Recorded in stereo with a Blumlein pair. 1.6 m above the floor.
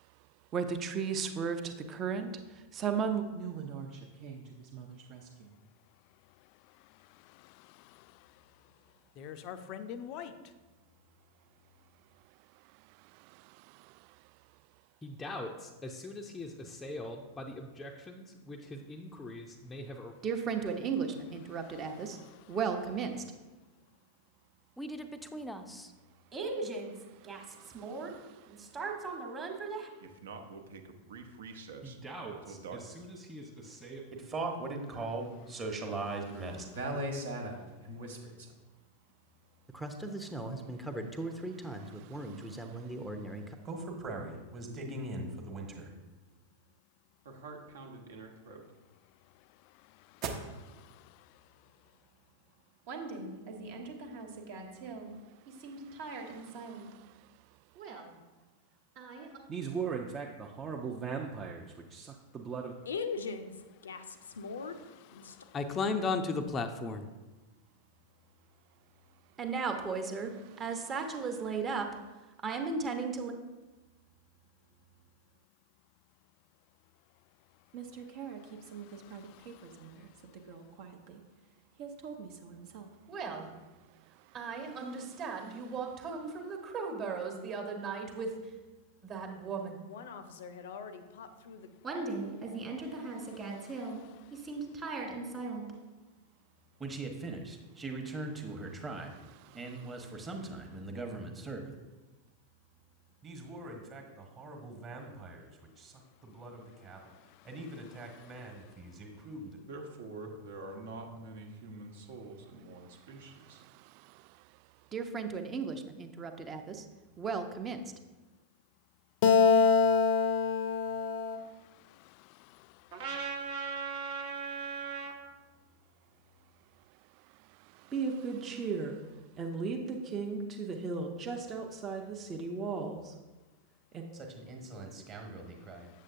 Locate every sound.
0.5 s a woman speaking: 30° right, 0.6 m
3.3 s a woman speaking: 40° right, 0.7 m
9.2 s a man speaking: 40° left, 0.5 m
15.0 s a man speaking: 15° left, 0.5 m
20.2 s a woman speaking: 30° right, 0.8 m
24.8 s a woman speaking: 5° left, 0.6 m
26.3 s a woman speaking: 20° right, 1.3 m
30.0 s a man speaking: 60° right, 0.8 m
31.8 s a man speaking: straight ahead, 0.9 m
34.1 s a man speaking: 25° right, 1.1 m
36.8 s a man speaking: 65° right, 1.3 m
39.7 s a man speaking: 5° right, 0.7 m
43.6 s a man speaking: 25° right, 1.3 m
47.2 s a man speaking: 60° right, 1.1 m
50.2 s an alarm: 40° right, 0.8 m
52.9 s a woman speaking: 50° right, 1.2 m
57.8 s a woman speaking: 45° right, 1.1 m
59.5 s a man speaking: 25° right, 0.6 m
62.9 s a woman speaking: 70° left, 0.5 m
65.5 s a man speaking: 25° left, 0.5 m
69.4 s a woman speaking: 25° right, 0.9 m
77.7 s a woman speaking: 50° right, 0.7 m
83.1 s a woman speaking: 30° right, 1.3 m
89.9 s a woman speaking: 55° left, 0.6 m
91.8 s a woman speaking: 20° right, 1.5 m
96.8 s a man speaking: 15° right, 1.0 m
103.2 s a man speaking: 30° right, 1.4 m
109.7 s a man speaking: 60° right, 1.0 m
114.9 s a woman speaking: 20° right, 0.7 m
119.2 s a guitar: 50° left, 0.6 m
122.9 s a trumpet: 50° right, 1.0 m
127.9 s a woman speaking: 25° right, 0.7 m
134.1 s a man speaking: 30° right, 1.4 m